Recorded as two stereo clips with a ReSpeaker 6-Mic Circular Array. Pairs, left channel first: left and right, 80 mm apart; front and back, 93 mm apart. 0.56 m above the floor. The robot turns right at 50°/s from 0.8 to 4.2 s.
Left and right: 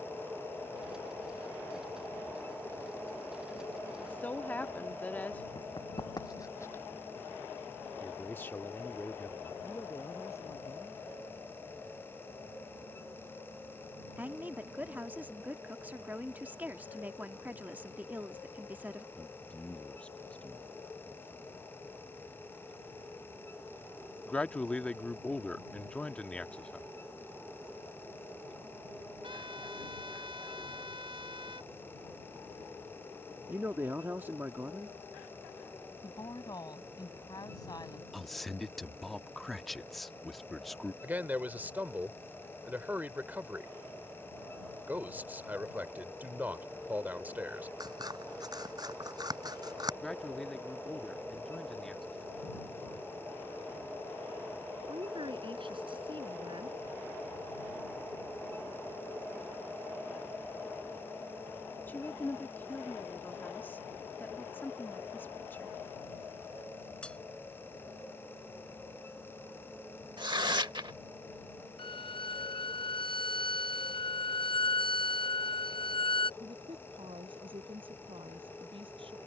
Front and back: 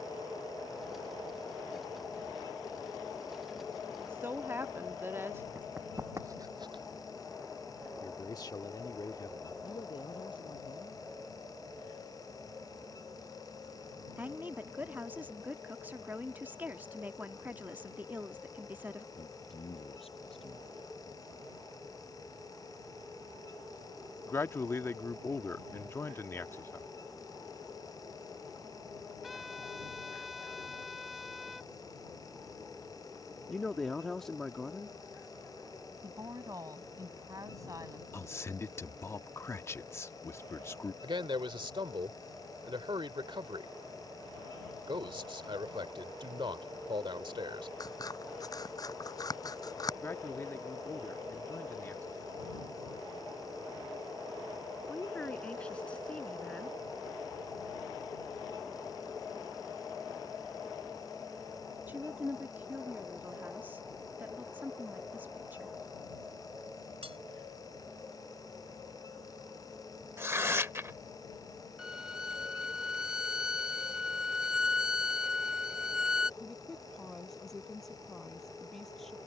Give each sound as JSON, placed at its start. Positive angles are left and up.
{"t": 4.0, "sound": "a woman speaking", "azimuth_deg": 130}
{"t": 5.5, "sound": "running footsteps", "azimuth_deg": 105}
{"t": 8.0, "sound": "a man speaking", "azimuth_deg": 30}
{"t": 9.6, "sound": "a man speaking", "azimuth_deg": 35}
{"t": 14.2, "sound": "a woman speaking", "azimuth_deg": -135}
{"t": 19.1, "sound": "a man speaking", "azimuth_deg": 10}
{"t": 24.3, "sound": "a man speaking", "azimuth_deg": 30}
{"t": 29.2, "sound": "a trumpet", "azimuth_deg": -90}
{"t": 33.5, "sound": "a man speaking", "azimuth_deg": -80}
{"t": 36.0, "sound": "a woman speaking", "azimuth_deg": 125}
{"t": 38.1, "sound": "a man speaking", "azimuth_deg": 5}
{"t": 41.0, "sound": "a man speaking", "azimuth_deg": -155}
{"t": 47.8, "sound": "scissors", "azimuth_deg": -50}
{"t": 50.0, "sound": "a man speaking", "azimuth_deg": 10}
{"t": 54.9, "sound": "a woman speaking", "azimuth_deg": -80}
{"t": 61.9, "sound": "a woman speaking", "azimuth_deg": 130}
{"t": 67.0, "sound": "cutlery clinking", "azimuth_deg": 170}
{"t": 70.2, "sound": "tearing paper", "azimuth_deg": -115}
{"t": 71.8, "sound": "a violin", "azimuth_deg": 95}
{"t": 76.4, "sound": "a woman speaking", "azimuth_deg": -90}